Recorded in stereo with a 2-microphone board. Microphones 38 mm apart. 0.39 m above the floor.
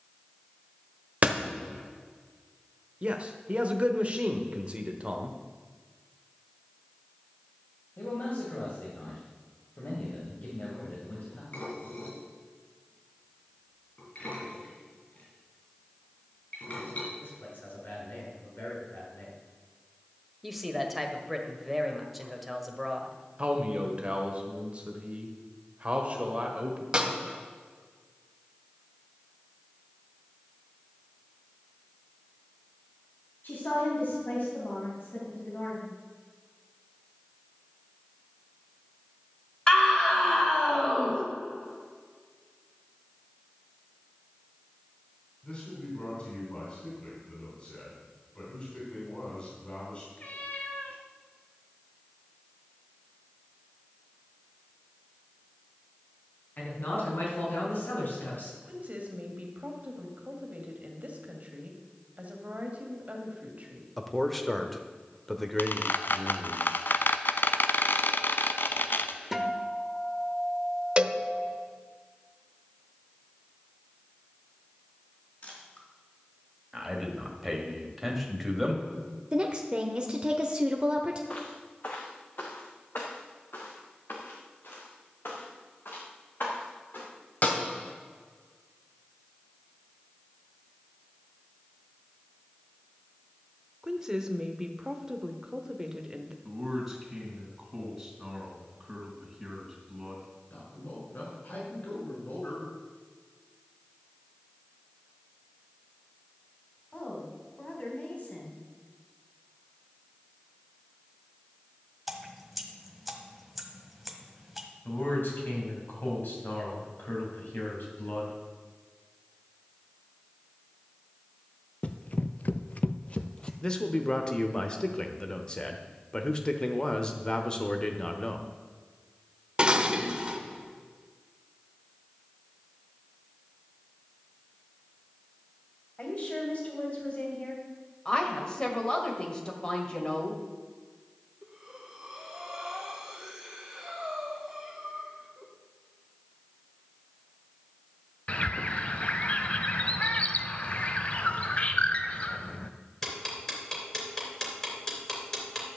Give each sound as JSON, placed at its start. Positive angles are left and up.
{"t": 1.2, "sound": "a door slam", "side_deg": -40, "distance_m": 1.2}
{"t": 3.0, "sound": "a man speaking", "side_deg": -35, "distance_m": 0.9}
{"t": 8.0, "sound": "a man speaking", "side_deg": 60, "distance_m": 2.5}
{"t": 11.5, "sound": "dishes clattering", "side_deg": 40, "distance_m": 4.5}
{"t": 17.2, "sound": "a man speaking", "side_deg": 70, "distance_m": 4.5}
{"t": 20.4, "sound": "a man speaking", "side_deg": 0, "distance_m": 1.4}
{"t": 23.4, "sound": "a man speaking", "side_deg": -35, "distance_m": 1.9}
{"t": 26.9, "sound": "a snare drum", "side_deg": -20, "distance_m": 2.5}
{"t": 33.4, "sound": "a woman speaking", "side_deg": 65, "distance_m": 3.0}
{"t": 39.7, "sound": "a scream", "side_deg": 30, "distance_m": 3.0}
{"t": 45.4, "sound": "a man speaking", "side_deg": 35, "distance_m": 3.5}
{"t": 50.2, "sound": "a cat meowing", "side_deg": 55, "distance_m": 1.5}
{"t": 56.6, "sound": "a man speaking", "side_deg": 70, "distance_m": 4.5}
{"t": 58.6, "sound": "a woman speaking", "side_deg": -40, "distance_m": 2.0}
{"t": 64.0, "sound": "a man speaking", "side_deg": 5, "distance_m": 1.0}
{"t": 65.6, "sound": "a squeak", "side_deg": 65, "distance_m": 0.6}
{"t": 69.3, "sound": "a guitar", "side_deg": -5, "distance_m": 1.1}
{"t": 71.0, "sound": "a cowbell", "side_deg": -30, "distance_m": 0.7}
{"t": 75.4, "sound": "a camera shutter", "side_deg": 40, "distance_m": 3.5}
{"t": 76.7, "sound": "a man speaking", "side_deg": -5, "distance_m": 2.0}
{"t": 79.3, "sound": "a woman speaking", "side_deg": -30, "distance_m": 0.9}
{"t": 81.3, "sound": "footsteps", "side_deg": 35, "distance_m": 2.0}
{"t": 87.4, "sound": "a snare drum", "side_deg": 50, "distance_m": 2.0}
{"t": 93.8, "sound": "a woman speaking", "side_deg": -15, "distance_m": 0.9}
{"t": 96.4, "sound": "a man speaking", "side_deg": 0, "distance_m": 3.0}
{"t": 100.5, "sound": "a man speaking", "side_deg": 50, "distance_m": 5.0}
{"t": 106.9, "sound": "a woman speaking", "side_deg": 45, "distance_m": 3.5}
{"t": 112.1, "sound": "dripping", "side_deg": 0, "distance_m": 1.4}
{"t": 114.8, "sound": "a man speaking", "side_deg": 65, "distance_m": 3.0}
{"t": 121.8, "sound": "running footsteps", "side_deg": 30, "distance_m": 0.6}
{"t": 123.6, "sound": "a man speaking", "side_deg": 25, "distance_m": 0.9}
{"t": 129.6, "sound": "dishes clattering", "side_deg": -25, "distance_m": 0.8}
{"t": 136.0, "sound": "a woman speaking", "side_deg": 45, "distance_m": 2.5}
{"t": 138.1, "sound": "a woman speaking", "side_deg": 25, "distance_m": 1.6}
{"t": 141.4, "sound": "breathing", "side_deg": -10, "distance_m": 3.0}
{"t": 148.3, "sound": "a bird", "side_deg": 35, "distance_m": 0.7}
{"t": 153.0, "sound": "ticking", "side_deg": 20, "distance_m": 3.0}